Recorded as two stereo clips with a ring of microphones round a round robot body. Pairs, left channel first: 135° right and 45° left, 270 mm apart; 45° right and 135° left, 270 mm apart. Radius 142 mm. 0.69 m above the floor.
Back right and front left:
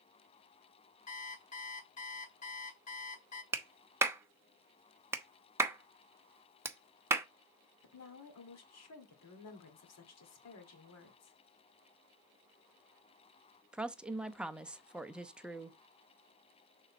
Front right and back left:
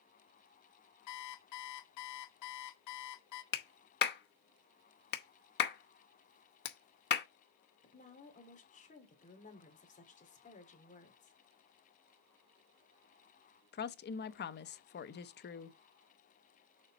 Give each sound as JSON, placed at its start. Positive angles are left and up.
{"t": 1.1, "sound": "an alarm clock", "azimuth_deg": -70, "distance_m": 0.9}
{"t": 3.5, "sound": "a clap", "azimuth_deg": -30, "distance_m": 0.8}
{"t": 7.8, "sound": "a woman speaking", "azimuth_deg": -105, "distance_m": 2.0}
{"t": 13.7, "sound": "a woman speaking", "azimuth_deg": -40, "distance_m": 0.6}